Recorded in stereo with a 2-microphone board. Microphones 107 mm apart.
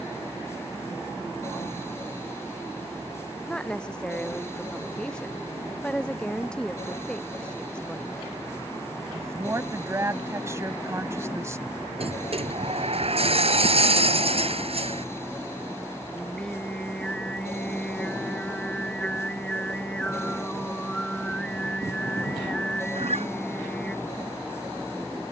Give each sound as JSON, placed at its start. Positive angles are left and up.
{"t": 3.5, "sound": "a woman speaking", "side_deg": 10}
{"t": 9.1, "sound": "a woman speaking", "side_deg": -25}
{"t": 12.0, "sound": "a sliding door", "side_deg": -65}
{"t": 16.1, "sound": "singing", "side_deg": 10}
{"t": 22.9, "sound": "a guitar", "side_deg": -65}